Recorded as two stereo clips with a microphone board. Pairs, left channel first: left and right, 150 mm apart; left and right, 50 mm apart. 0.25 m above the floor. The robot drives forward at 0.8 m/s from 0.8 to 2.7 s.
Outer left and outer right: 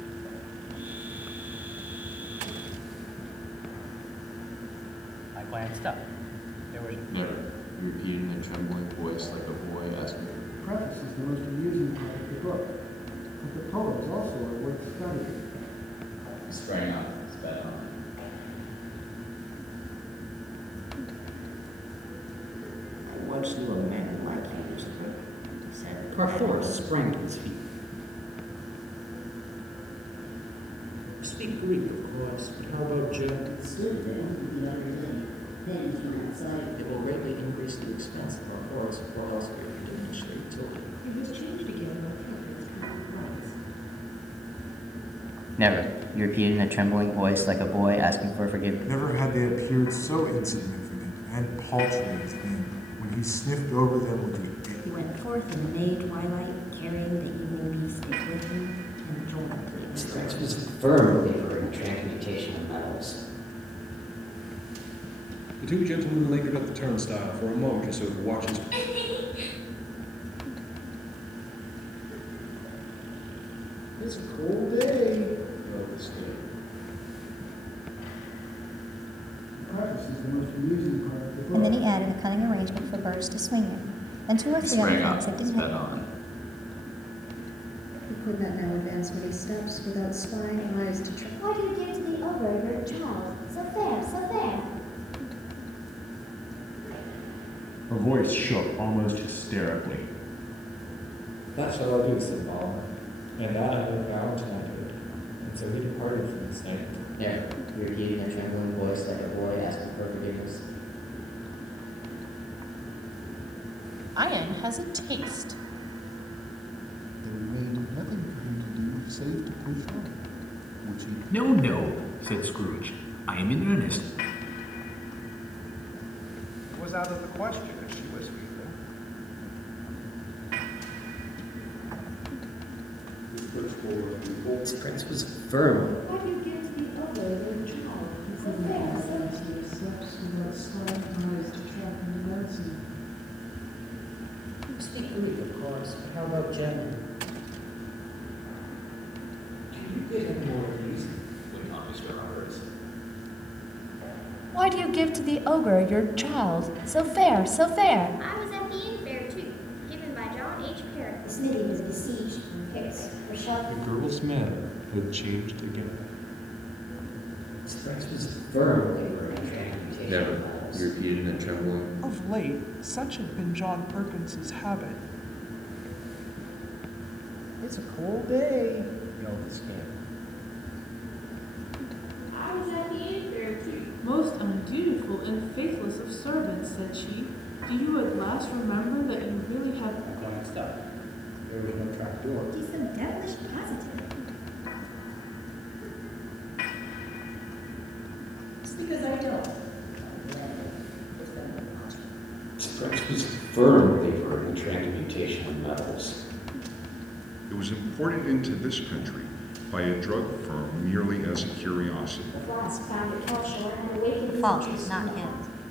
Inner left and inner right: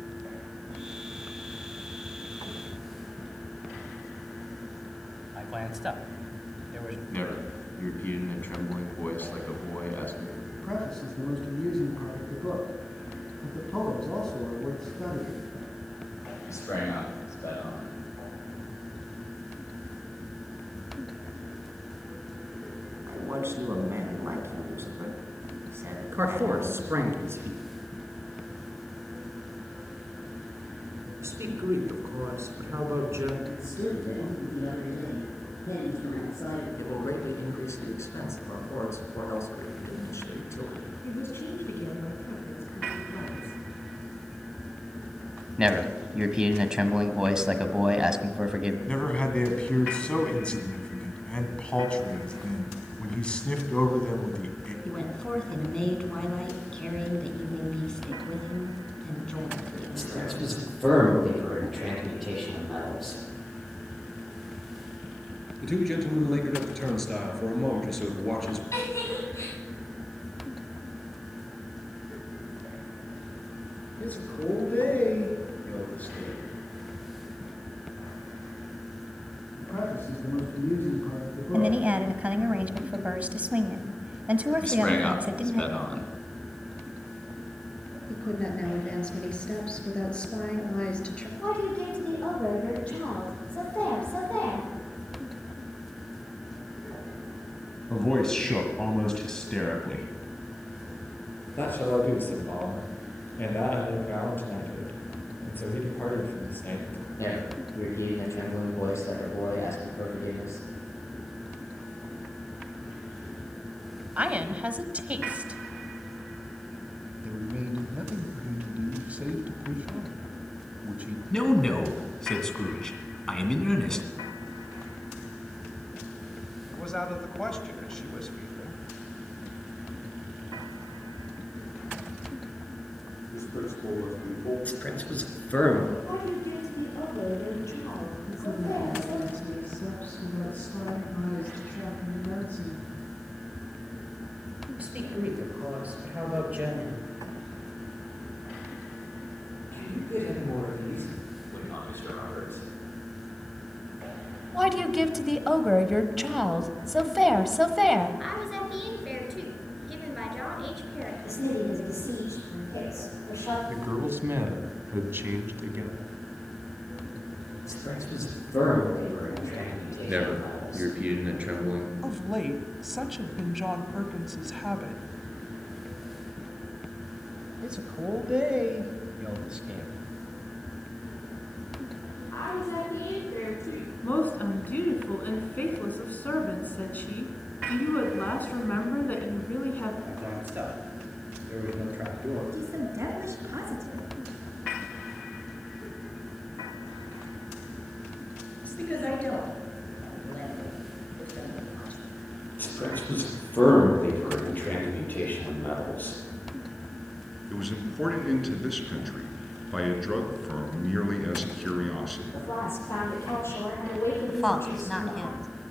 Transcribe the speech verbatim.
I glanced up. There was... No, you repeated in a trembling voice like a boy asking. The preface is the most amusing part of the book. But the poems also are worth studying. He sprang out his bed on. I once knew a man like you, Lucifer. Carthoris sprang to his feet. You speak Greek, of course, but how about German? Still then, the other day, men from outside the already English to express our thoughts of what else would be initially told. We must change the game of purpose. Never, you repeated in a trembling voice like a boy asking for forgiveness. Never had they appeared so insignificant and paltry as then, when he sniffed over them with the air. He went forth in the May twilight, carrying the evening beefsteak with him, and joined his friends was a firm believer in transmutation of metals. The two gentlemen lingered at the turnstile for a moment or so to watch his... It's a cold day. And then he added a cunning arrangement for birds to swing in. And two or three other things that didn't have on. He could not now advance many steps without spying eyes to try. Why do you get to the elbow of your child? So there, so there. Her voice shook almost hysterically. That shall I do, said Paul. And I am bound to enter. And so he departed from the snake. Yeah, repeating a trembling voice like a boy asking for forgiveness. Ian has a taste. There remains nothing for him to do save to push on. Which he... No, no, said Scrooge. I am in earnest. It was out of the question as she was feeling. His prince was firm. Why do you get to the other than the child? He said no, he accepts without spying eyes to track him dancing. Speak Greek, of course, but how about German? Do you give any more of these? Wait on, Mister Roberts. Why do you give to the ogre your child? So fair, so fair. I was at the inn fair, too, given by John H. Parrott. The smithy was besieged and fixed for sharp. The girl's manner had changed again. His threats was firm labor and transmutation. Never. He repeated in a trembling. Of late, such had been John Perkins's habit. It's a cold day, yelled the scamp. I was at the inn fair too. Most undutiful and faithless of servants, said she. Do you at last remember that you really have... I glanced up. There was no trap door. He's so devilish positive. It's because I don't. Scratch was firm paper and transmutation of metals. It was imported into this country by a drug firm merely as a curiosity. The flask found at Foreshore and away from the fault was not his.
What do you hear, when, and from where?
5.3 s a man speaking: 10° right (ahead or behind), 1.1 m
7.1 s a man speaking: 35° left (ahead or behind), 2.5 m
10.5 s a man speaking: 10° left (ahead or behind), 2 m
16.5 s a man speaking: 65° left (ahead or behind), 8.5 m
23.1 s a man speaking: 55° right (ahead or behind), 3 m
26.1 s a man speaking: 50° right (ahead or behind), 3 m
31.2 s a woman speaking: 60° right (ahead or behind), 3 m
33.5 s a woman speaking: 70° left (ahead or behind), 4 m
36.8 s a man speaking: 65° left (ahead or behind), 3.5 m
41.0 s a woman speaking: 55° left (ahead or behind), 2.5 m
45.6 s a man speaking: 15° right (ahead or behind), 1.4 m
48.9 s a man speaking: 20° left (ahead or behind), 2 m
54.9 s a woman speaking: 15° left (ahead or behind), 3 m
60.0 s a man speaking: 5° left (ahead or behind), 6 m
65.6 s a man speaking: 5° left (ahead or behind), 3.5 m
68.7 s a giggle: 70° left (ahead or behind), 9.5 m
74.0 s a man speaking: 30° left (ahead or behind), 4.5 m
79.6 s a man speaking: 50° left (ahead or behind), 2.5 m
81.5 s a woman speaking: 30° right (ahead or behind), 1.2 m
84.6 s a man speaking: 15° left (ahead or behind), 2.5 m
88.1 s a woman speaking: 20° left (ahead or behind), 3.5 m
91.4 s a woman speaking: 25° left (ahead or behind), 8 m
97.9 s a man speaking: 15° left (ahead or behind), 1.4 m
101.6 s a man speaking: 40° left (ahead or behind), 5 m
107.2 s a man speaking: 65° left (ahead or behind), 7 m
114.2 s a woman speaking: 30° right (ahead or behind), 1.1 m
117.2 s a man speaking: 30° right (ahead or behind), 1.3 m
121.3 s a man speaking: 10° left (ahead or behind), 2 m
126.7 s a man speaking: 10° left (ahead or behind), 1.4 m
133.3 s a man speaking: 65° left (ahead or behind), 7.5 m
134.7 s a man speaking: 25° left (ahead or behind), 3 m
136.0 s a woman speaking: 75° left (ahead or behind), 6.5 m
138.3 s a woman speaking: 40° left (ahead or behind), 3 m
144.8 s a woman speaking: 30° right (ahead or behind), 4.5 m
149.7 s a man speaking: 45° left (ahead or behind), 8.5 m
154.5 s a woman speaking: centre (ahead or behind), 1.1 m
158.2 s a woman speaking: 5° right (ahead or behind), 3.5 m
161.2 s a woman speaking: 75° left (ahead or behind), 8 m
163.7 s a man speaking: 50° right (ahead or behind), 1.7 m
167.7 s a man speaking: 80° left, 7.5 m
170.1 s a man speaking: 25° right (ahead or behind), 3 m
172.0 s a woman speaking: 5° right (ahead or behind), 1.2 m
177.6 s a man speaking: 20° right (ahead or behind), 1.0 m
182.3 s a woman speaking: 60° left (ahead or behind), 3 m
184.0 s a woman speaking: 35° left (ahead or behind), 2.5 m
190.0 s a man speaking: 40° right (ahead or behind), 5 m
192.5 s a woman speaking: 55° right (ahead or behind), 3 m
198.7 s a woman speaking: 25° left (ahead or behind), 5 m
202.6 s a man speaking: 40° left (ahead or behind), 6 m
207.5 s a man speaking: centre (ahead or behind), 2.5 m
212.3 s a woman speaking: 60° left (ahead or behind), 8 m
214.3 s a woman speaking: centre (ahead or behind), 1.4 m